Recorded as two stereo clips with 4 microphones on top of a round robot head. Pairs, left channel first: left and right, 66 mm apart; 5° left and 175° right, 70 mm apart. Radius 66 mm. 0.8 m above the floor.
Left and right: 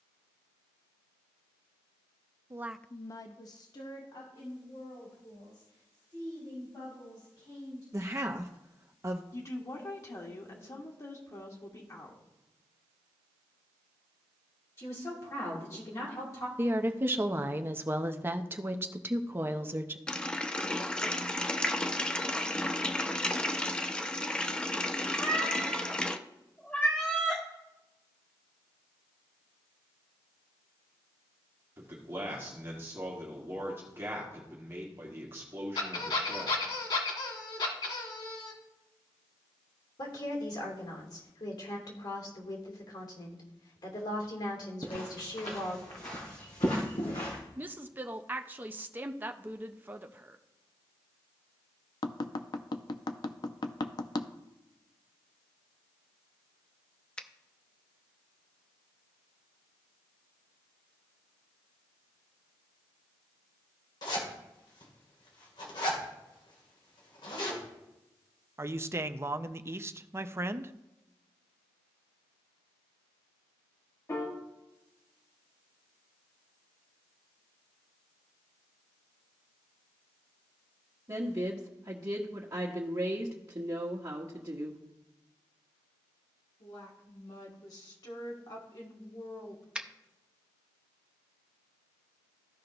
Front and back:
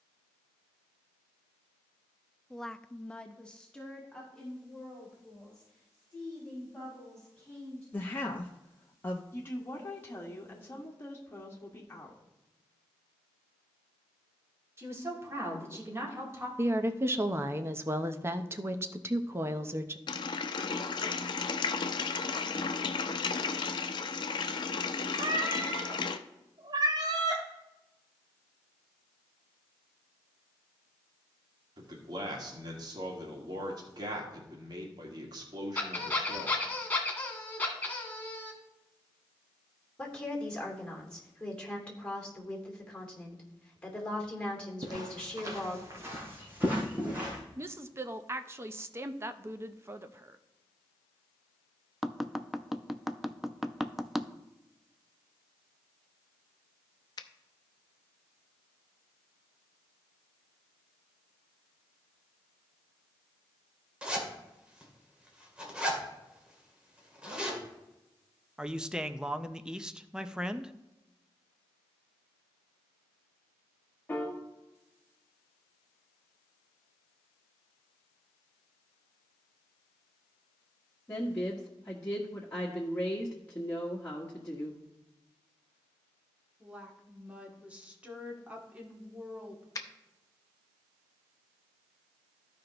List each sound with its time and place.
2.5 s a woman speaking: 80° right, 0.5 m; by 7.8 s 90° left, 7 m
7.9 s a woman speaking: 50° right, 0.6 m
9.3 s a woman speaking: 65° left, 1.6 m
14.8 s a woman speaking: 140° left, 3 m
16.6 s a woman speaking: 135° right, 0.7 m
20.1 s a running tap: 15° left, 0.6 m
25.2 s a cat meowing: 165° left, 1.1 m
31.8 s a man speaking: 150° right, 1.8 m
35.8 s a squeak: 75° left, 1.7 m
40.0 s a woman speaking: 85° left, 3 m
44.8 s footsteps: 165° left, 1.8 m; by 47.4 s 115° left, 3.5 m
47.6 s a woman speaking: 140° right, 0.5 m
52.0 s tapping: 100° left, 0.5 m
57.2 s a finger snap: 15° left, 0.7 m
64.0 s a zipper: 110° left, 2 m
68.6 s a man speaking: 100° right, 0.5 m
74.1 s a piano: 65° left, 1.5 m
81.1 s a woman speaking: 60° right, 1.3 m
86.6 s a woman speaking: 115° left, 2 m
89.8 s a finger snap: 15° right, 0.9 m